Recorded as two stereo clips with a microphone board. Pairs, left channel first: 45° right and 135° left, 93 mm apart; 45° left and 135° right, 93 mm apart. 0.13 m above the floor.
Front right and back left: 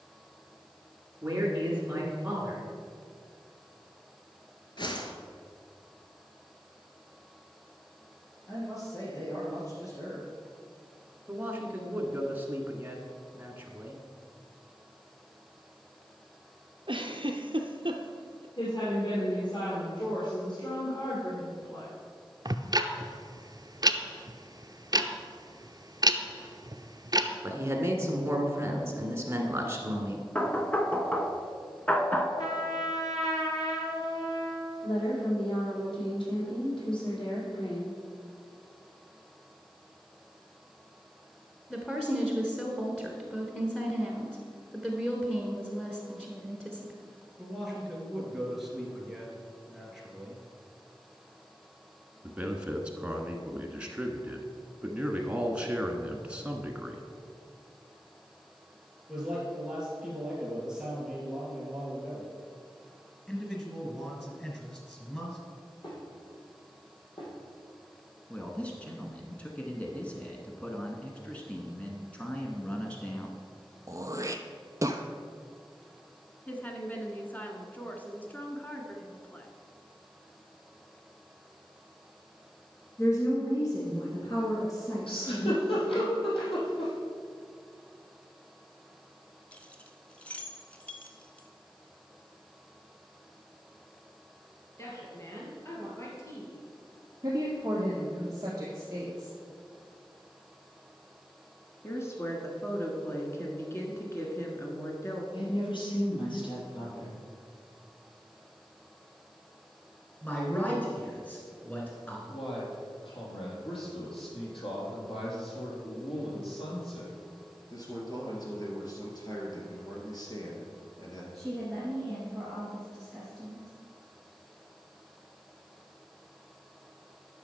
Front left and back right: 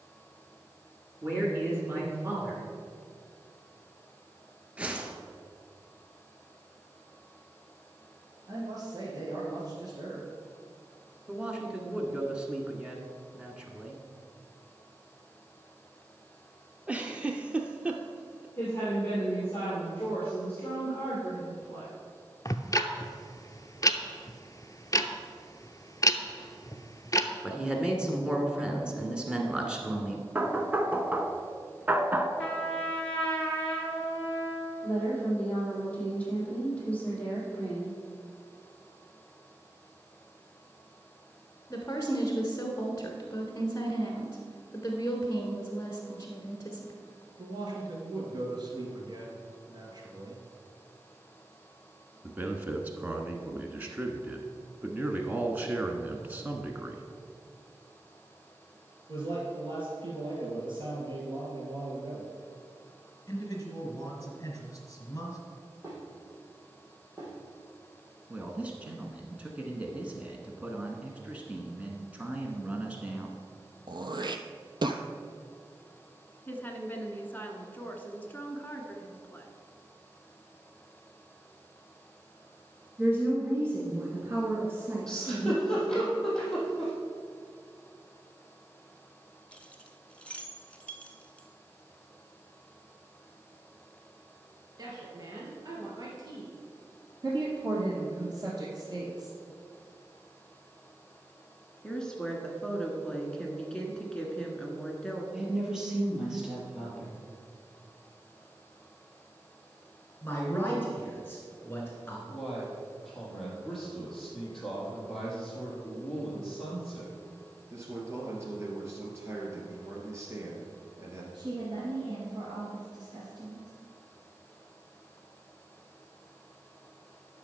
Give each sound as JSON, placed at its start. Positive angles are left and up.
{"t": 1.2, "sound": "a man speaking", "azimuth_deg": -170, "distance_m": 2.0}
{"t": 4.8, "sound": "a whoosh", "azimuth_deg": -60, "distance_m": 0.9}
{"t": 8.5, "sound": "a man speaking", "azimuth_deg": -95, "distance_m": 2.5}
{"t": 11.3, "sound": "a man speaking", "azimuth_deg": 165, "distance_m": 1.3}
{"t": 16.9, "sound": "a giggle", "azimuth_deg": 150, "distance_m": 0.9}
{"t": 18.6, "sound": "a woman speaking", "azimuth_deg": -20, "distance_m": 3.0}
{"t": 22.4, "sound": "ticking", "azimuth_deg": 95, "distance_m": 0.6}
{"t": 27.4, "sound": "a man speaking", "azimuth_deg": 155, "distance_m": 1.5}
{"t": 30.4, "sound": "knocking", "azimuth_deg": -95, "distance_m": 0.8}
{"t": 32.4, "sound": "a trumpet", "azimuth_deg": -25, "distance_m": 1.9}
{"t": 34.8, "sound": "a woman speaking", "azimuth_deg": -30, "distance_m": 4.0}
{"t": 41.7, "sound": "a woman speaking", "azimuth_deg": 35, "distance_m": 1.2}
{"t": 47.4, "sound": "a man speaking", "azimuth_deg": -140, "distance_m": 2.0}
{"t": 52.2, "sound": "a man speaking", "azimuth_deg": -170, "distance_m": 1.0}
{"t": 59.1, "sound": "a man speaking", "azimuth_deg": -145, "distance_m": 2.5}
{"t": 63.3, "sound": "a man speaking", "azimuth_deg": 20, "distance_m": 2.0}
{"t": 65.8, "sound": "dishes clattering", "azimuth_deg": -75, "distance_m": 3.5}
{"t": 68.3, "sound": "a man speaking", "azimuth_deg": -85, "distance_m": 1.1}
{"t": 73.9, "sound": "throat clearing", "azimuth_deg": -170, "distance_m": 0.7}
{"t": 76.5, "sound": "a woman speaking", "azimuth_deg": 5, "distance_m": 1.1}
{"t": 83.0, "sound": "a woman speaking", "azimuth_deg": -80, "distance_m": 2.0}
{"t": 85.1, "sound": "a giggle", "azimuth_deg": -40, "distance_m": 2.5}
{"t": 89.5, "sound": "keys jangling", "azimuth_deg": 0, "distance_m": 0.8}
{"t": 94.8, "sound": "a woman speaking", "azimuth_deg": -95, "distance_m": 2.0}
{"t": 97.2, "sound": "a woman speaking", "azimuth_deg": -170, "distance_m": 2.5}
{"t": 101.8, "sound": "a woman speaking", "azimuth_deg": -30, "distance_m": 1.4}
{"t": 105.3, "sound": "a woman speaking", "azimuth_deg": -50, "distance_m": 3.5}
{"t": 110.2, "sound": "a man speaking", "azimuth_deg": 5, "distance_m": 1.9}
{"t": 112.3, "sound": "a man speaking", "azimuth_deg": -45, "distance_m": 3.5}
{"t": 117.7, "sound": "a man speaking", "azimuth_deg": -80, "distance_m": 2.5}
{"t": 121.3, "sound": "a woman speaking", "azimuth_deg": -135, "distance_m": 2.5}